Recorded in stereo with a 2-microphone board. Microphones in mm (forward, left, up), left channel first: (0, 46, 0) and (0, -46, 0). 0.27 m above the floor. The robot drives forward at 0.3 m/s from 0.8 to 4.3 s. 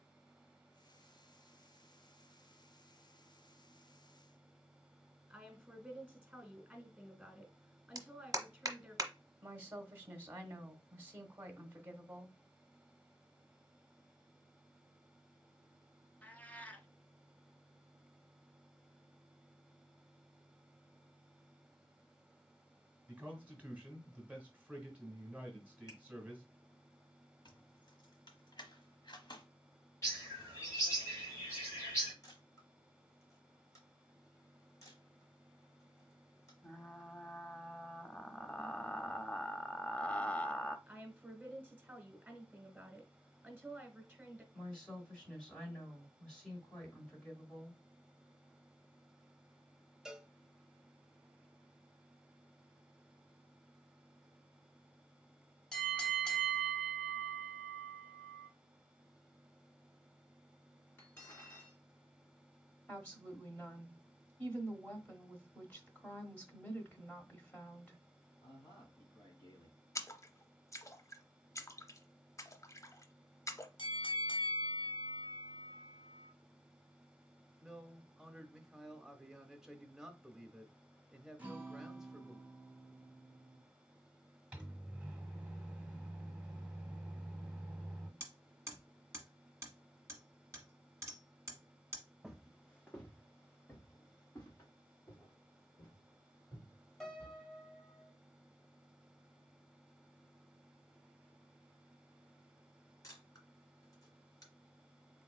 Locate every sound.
5.3 s a woman speaking: 15° right (ahead or behind), 1.4 m
8.0 s a clap: 40° right (ahead or behind), 0.9 m
9.4 s a woman speaking: 25° right (ahead or behind), 1.1 m
16.2 s a cat meowing: 15° left (ahead or behind), 0.6 m
23.1 s a man speaking: 15° right (ahead or behind), 1.5 m
25.9 s a finger snap: 40° left (ahead or behind), 2.0 m
27.4 s keys jangling: 50° left (ahead or behind), 1.1 m
30.0 s a bird: 30° left (ahead or behind), 2.5 m
32.2 s a camera shutter: 35° left (ahead or behind), 3 m
36.6 s frying: 15° left (ahead or behind), 0.5 m
40.9 s a woman speaking: 20° right (ahead or behind), 1.4 m
44.5 s a woman speaking: 10° left (ahead or behind), 2.5 m
50.0 s a cowbell: 5° right (ahead or behind), 0.6 m
55.7 s a bell: 5° left (ahead or behind), 1.2 m
61.0 s cutlery clinking: 25° left (ahead or behind), 2 m
62.9 s a woman speaking: 15° left (ahead or behind), 1.1 m
68.4 s a man speaking: 45° left (ahead or behind), 2 m
70.0 s a splash: 35° left (ahead or behind), 0.5 m
73.8 s a bell: 70° left (ahead or behind), 0.7 m
77.6 s a man speaking: 5° right (ahead or behind), 1.0 m
81.4 s a guitar: 15° right (ahead or behind), 1.3 m
84.5 s a microwave: 15° right (ahead or behind), 1.1 m
88.2 s hammering: 35° right (ahead or behind), 1.3 m
92.2 s footsteps: 5° right (ahead or behind), 0.7 m; by 97.4 s 35° left (ahead or behind), 3.5 m
97.0 s a piano: 5° left (ahead or behind), 1.0 m
103.0 s a camera shutter: 40° left (ahead or behind), 1.8 m